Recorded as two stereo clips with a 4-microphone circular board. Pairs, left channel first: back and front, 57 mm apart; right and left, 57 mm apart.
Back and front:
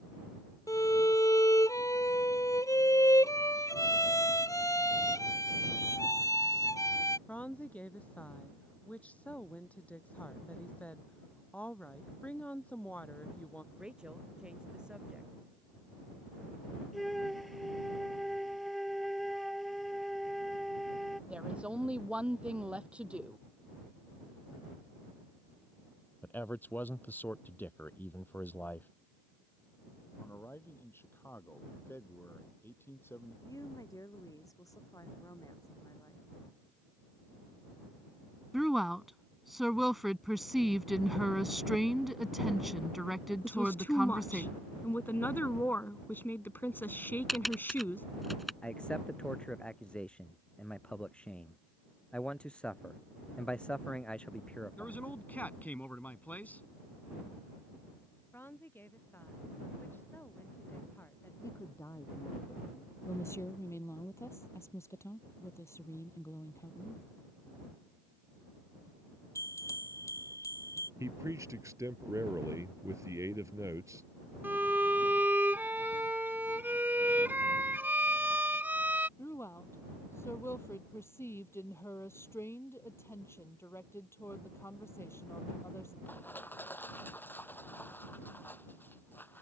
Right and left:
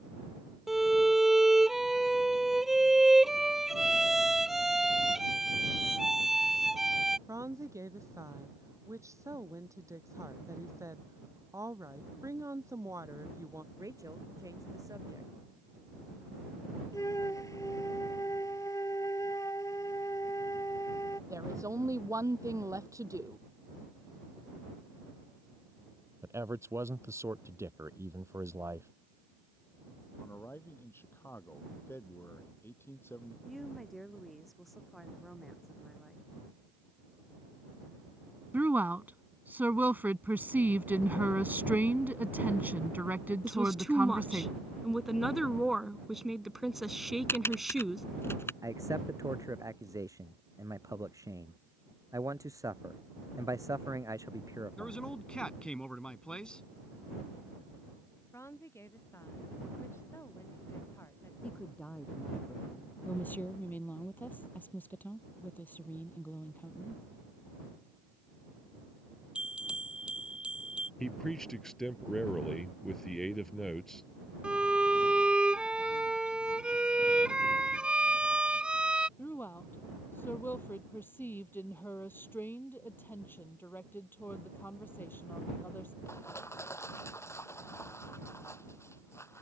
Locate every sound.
0.7 s a violin: 175° left
7.3 s a woman speaking: 115° left
13.7 s a woman speaking: 75° left
16.9 s a flute: 90° right
21.3 s a woman speaking: 70° left
26.2 s a man speaking: 125° left
30.2 s a man speaking: 135° right
33.5 s a woman speaking: straight behind
38.5 s a woman speaking: 85° left
43.4 s a woman speaking: 175° left
47.3 s typing on a keyboard: 90° right
48.6 s a man speaking: 110° left
54.8 s a man speaking: 150° right
58.3 s a woman speaking: 130° right
61.4 s a woman speaking: 160° right
63.0 s a woman speaking: 145° right
69.3 s a bell: 160° left
71.0 s a man speaking: 10° right
74.4 s a violin: 30° left
79.2 s a woman speaking: 140° right
86.1 s crushing: 125° right